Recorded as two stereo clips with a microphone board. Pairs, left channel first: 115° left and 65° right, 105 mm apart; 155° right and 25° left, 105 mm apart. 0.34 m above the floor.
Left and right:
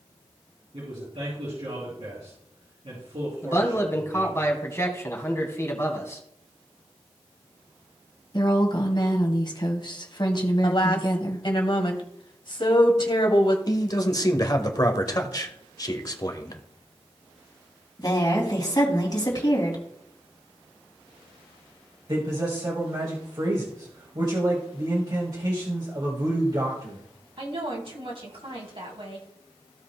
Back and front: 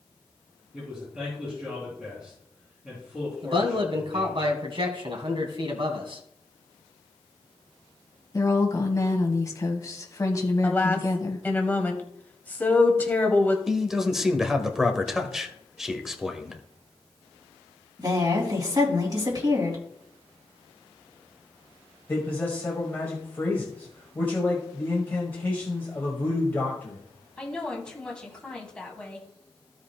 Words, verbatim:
It was a thankless job at best, and full of... The bundle had been caught by a projection a hundred feet above us. They're all gone mad on these coasts, French and American Alas, together. In a moment, so terrible with... He doesn't seem to have the proper touch, she explained. There, they suddenly disappeared. They possess several magic phrases, which are like the incantations of a voodoo doctor. I know I'm too much inclined that way.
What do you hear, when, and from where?
0.7 s a man speaking: 60° right, 4 m
3.4 s a man speaking: 50° left, 2.5 m
8.3 s a woman speaking: 150° left, 1.9 m
10.6 s a woman speaking: 135° left, 1.7 m
13.7 s a man speaking: 105° left, 1.1 m
18.0 s a woman speaking: 65° left, 3 m
22.1 s a man speaking: 95° right, 2 m
27.4 s a woman speaking: 75° right, 2.5 m